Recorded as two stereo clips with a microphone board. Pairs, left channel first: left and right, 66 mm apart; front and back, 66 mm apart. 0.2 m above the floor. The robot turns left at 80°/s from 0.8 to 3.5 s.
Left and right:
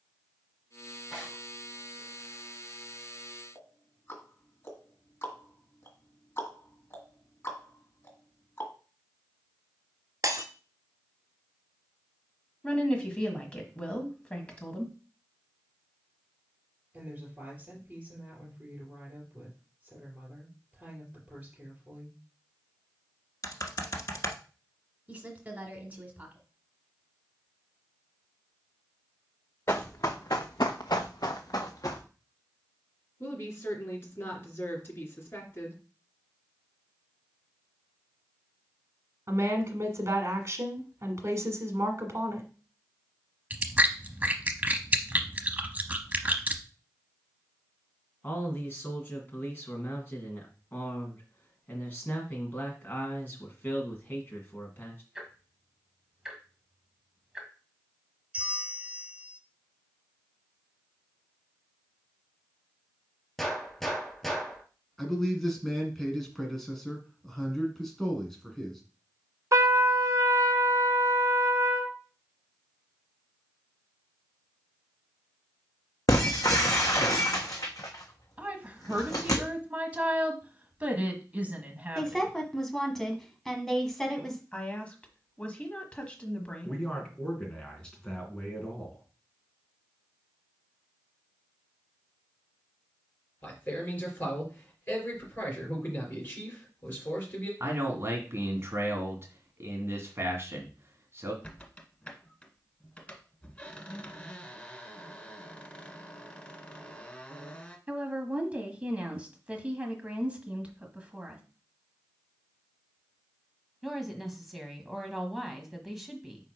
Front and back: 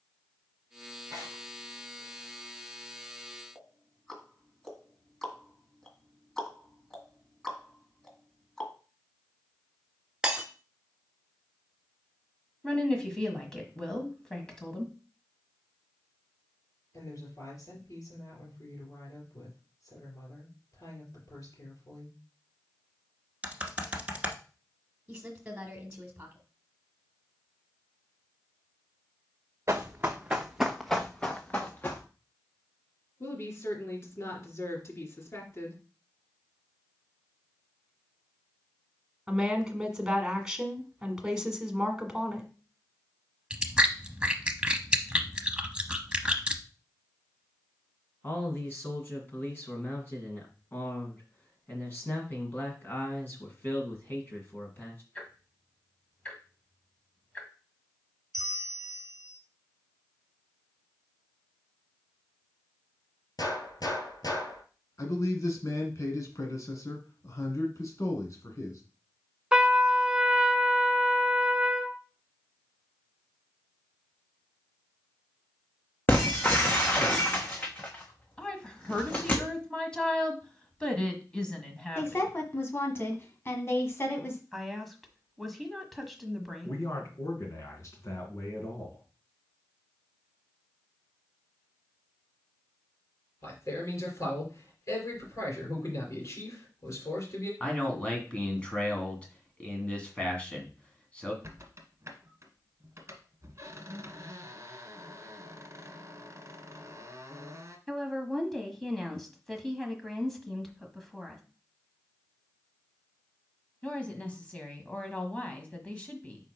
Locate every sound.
1.1 s tearing paper: 175° left, 2.5 m; by 1.4 s 150° left, 2.5 m
3.5 s ticking: 80° left, 1.8 m
10.2 s breaking glass: 100° right, 1.3 m
12.6 s a woman speaking: 65° left, 1.6 m
16.9 s a woman speaking: 25° right, 4 m
23.4 s typing on a keyboard: 115° left, 1.3 m
25.1 s a woman speaking: 125° right, 1.3 m
29.7 s running footsteps: 135° left, 1.1 m; by 32.0 s 55° left, 1.7 m
33.2 s a woman speaking: 40° left, 2.5 m
39.3 s a woman speaking: 105° right, 1.5 m
43.5 s chewing: 125° right, 0.8 m
48.2 s a man speaking: 40° left, 1.9 m
55.1 s ticking: 25° right, 1.7 m
58.3 s a bell: 155° right, 0.6 m
63.4 s a gunshot: 5° left, 1.4 m
65.0 s a man speaking: 5° left, 1.9 m
69.5 s a trumpet: 105° right, 0.8 m
76.1 s breaking glass: 60° left, 1.4 m
78.4 s a woman speaking: 60° right, 1.3 m
82.0 s a woman speaking: 10° left, 1.5 m
84.5 s a woman speaking: 90° left, 1.2 m
86.6 s a man speaking: 20° left, 2.5 m
93.4 s a man speaking: 30° left, 3.5 m
97.6 s a man speaking: 65° right, 1.9 m
101.4 s a squeak: 155° left, 1.2 m
107.9 s a woman speaking: 80° right, 1.3 m
113.8 s a woman speaking: 5° right, 1.2 m